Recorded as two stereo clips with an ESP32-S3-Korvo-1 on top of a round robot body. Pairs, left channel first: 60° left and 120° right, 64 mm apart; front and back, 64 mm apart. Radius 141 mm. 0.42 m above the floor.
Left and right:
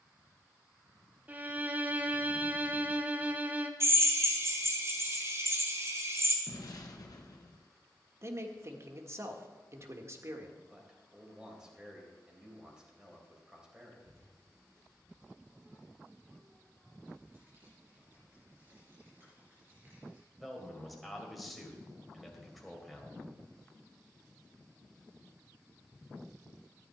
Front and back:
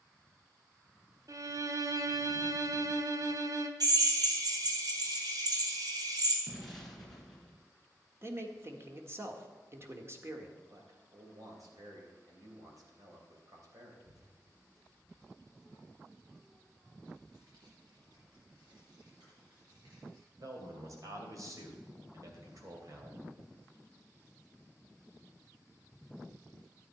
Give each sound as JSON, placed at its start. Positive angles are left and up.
{"t": 1.3, "sound": "a violin", "azimuth_deg": 180, "distance_m": 1.2}
{"t": 3.8, "sound": "a drill", "azimuth_deg": -165, "distance_m": 3.0}
{"t": 6.5, "sound": "an explosion", "azimuth_deg": 90, "distance_m": 1.6}
{"t": 8.2, "sound": "a man speaking", "azimuth_deg": -145, "distance_m": 1.8}
{"t": 10.7, "sound": "a man speaking", "azimuth_deg": 160, "distance_m": 3.5}
{"t": 14.0, "sound": "a child speaking", "azimuth_deg": -175, "distance_m": 5.5}
{"t": 20.4, "sound": "a man speaking", "azimuth_deg": 150, "distance_m": 2.5}